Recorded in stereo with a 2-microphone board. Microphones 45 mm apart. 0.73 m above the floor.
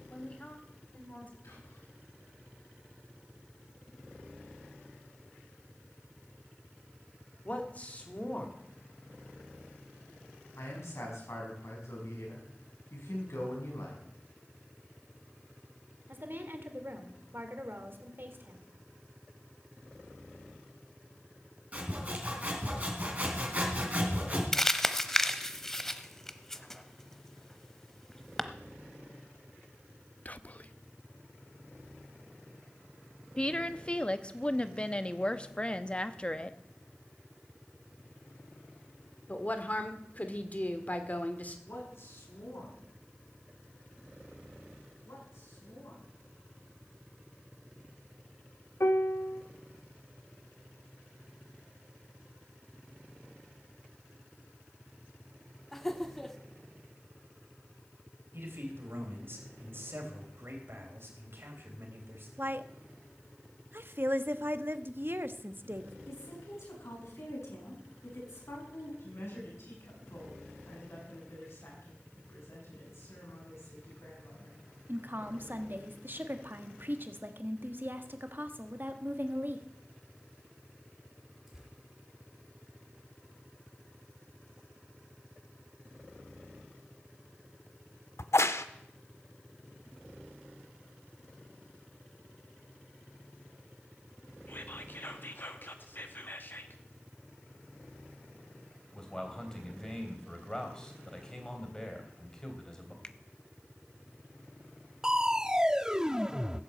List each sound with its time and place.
0.1 s a woman speaking: 30° left (ahead or behind), 3 m; by 1.3 s 35° left (ahead or behind), 4 m
1.4 s whispering: 85° left, 9.5 m
7.5 s a man speaking: 35° left (ahead or behind), 2 m
10.6 s a man speaking: 85° left, 5.5 m
16.1 s a woman speaking: 50° right (ahead or behind), 2 m
21.7 s sawing: 30° right (ahead or behind), 3.5 m
24.5 s crumpling: 10° left (ahead or behind), 0.8 m
30.2 s whispering: 35° left (ahead or behind), 0.5 m
33.4 s a woman speaking: 20° left (ahead or behind), 0.8 m
39.3 s a woman speaking: 35° left (ahead or behind), 1.6 m
41.7 s a man speaking: 65° left (ahead or behind), 6.5 m
45.0 s a man speaking: 75° left (ahead or behind), 8.5 m
48.8 s a piano: 70° left (ahead or behind), 1.4 m
55.7 s laughter: 5° left (ahead or behind), 1.4 m
58.3 s a man speaking: 55° right (ahead or behind), 3.5 m
62.4 s a woman speaking: 50° right (ahead or behind), 0.8 m
66.1 s a woman speaking: 80° left, 6 m
69.0 s a woman speaking: 75° left (ahead or behind), 7 m
74.9 s a woman speaking: 50° right (ahead or behind), 1.3 m
81.5 s tearing paper: 5° right (ahead or behind), 4.5 m
88.2 s a crack: 75° left (ahead or behind), 0.6 m
94.5 s whispering: 45° left (ahead or behind), 1.4 m
98.9 s a man speaking: 15° left (ahead or behind), 3 m
103.0 s a finger snap: 20° left (ahead or behind), 0.6 m
105.0 s crushing: 15° right (ahead or behind), 0.6 m